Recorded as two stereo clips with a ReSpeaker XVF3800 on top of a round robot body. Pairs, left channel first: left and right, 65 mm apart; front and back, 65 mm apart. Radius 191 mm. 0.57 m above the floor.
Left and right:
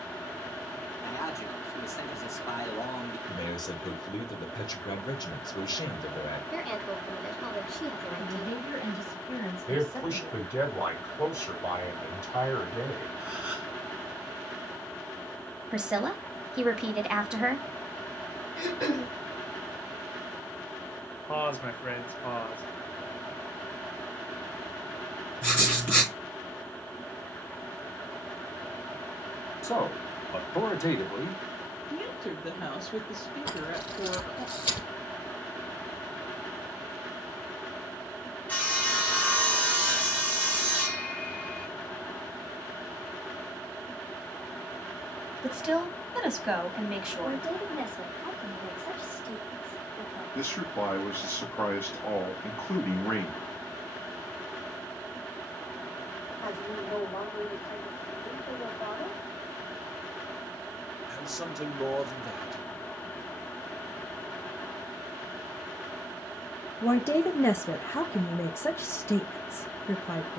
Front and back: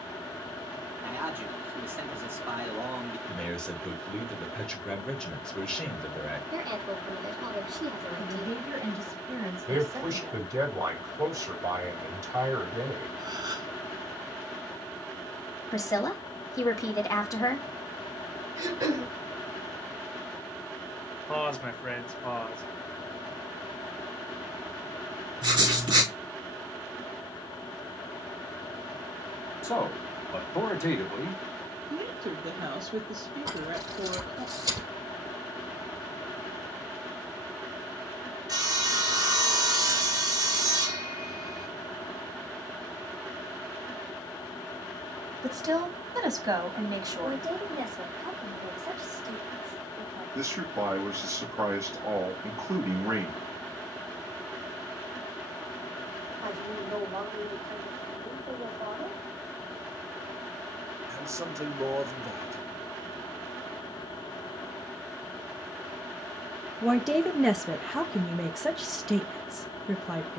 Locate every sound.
1.0 s a man speaking: 125° left, 1.9 m
3.3 s a man speaking: 80° left, 1.4 m
6.5 s a woman speaking: 170° left, 2.5 m
8.2 s a woman speaking: 130° left, 3 m
9.7 s a man speaking: 140° left, 4 m
13.2 s a gasp: 170° right, 1.5 m
15.7 s a woman speaking: 15° right, 1.6 m
18.6 s throat clearing: 140° left, 3.5 m
21.3 s a man speaking: 60° left, 1.1 m
25.4 s writing: 160° left, 3 m
29.6 s a man speaking: 45° left, 1.7 m
31.9 s a woman speaking: 170° left, 3.5 m
33.5 s a camera shutter: 150° left, 3.5 m
38.5 s sawing: 155° left, 2.5 m
45.4 s a woman speaking: 175° right, 1.7 m
47.2 s a woman speaking: 150° left, 3.5 m
50.4 s a man speaking: 140° left, 1.7 m
56.4 s a woman speaking: 140° left, 3.5 m
61.1 s a man speaking: 175° right, 1.3 m
66.8 s a woman speaking: 95° left, 1.1 m